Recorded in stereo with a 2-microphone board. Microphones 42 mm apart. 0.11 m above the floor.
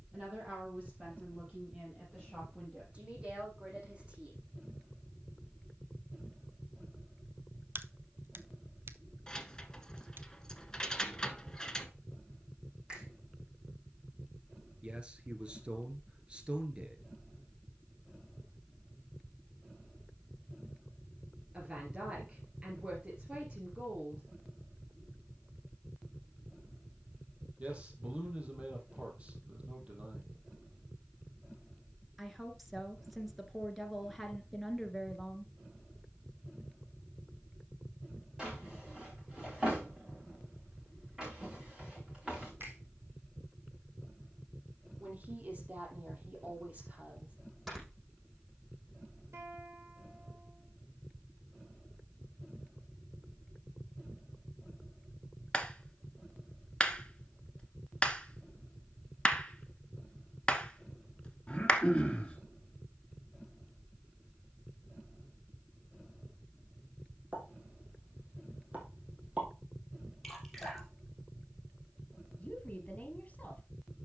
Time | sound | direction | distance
0.1 | a woman speaking | 30° right (ahead or behind) | 4.5 m
2.9 | a woman speaking | 25° right (ahead or behind) | 4.5 m
7.8 | a crack | 65° right (ahead or behind) | 0.6 m
9.3 | keys jangling | 15° left (ahead or behind) | 0.9 m
12.9 | a finger snap | 15° right (ahead or behind) | 5.5 m
14.8 | a man speaking | 25° right (ahead or behind) | 1.5 m
21.5 | a woman speaking | 25° right (ahead or behind) | 2.5 m
27.6 | a man speaking | 30° right (ahead or behind) | 3.5 m
32.2 | a woman speaking | centre (ahead or behind) | 1.5 m
38.4 | a drawer | 15° right (ahead or behind) | 6 m
42.6 | a finger snap | 60° right (ahead or behind) | 3 m
45.0 | a woman speaking | 35° right (ahead or behind) | 4 m
47.7 | snoring | 5° right (ahead or behind) | 5 m
49.3 | a guitar | 80° right | 3 m
55.5 | a clap | 25° left (ahead or behind) | 1.0 m
61.5 | throat clearing | 20° left (ahead or behind) | 1.9 m
67.3 | a pop | 40° right (ahead or behind) | 3 m
70.2 | dripping | centre (ahead or behind) | 3.5 m
72.4 | a woman speaking | 35° left (ahead or behind) | 2.5 m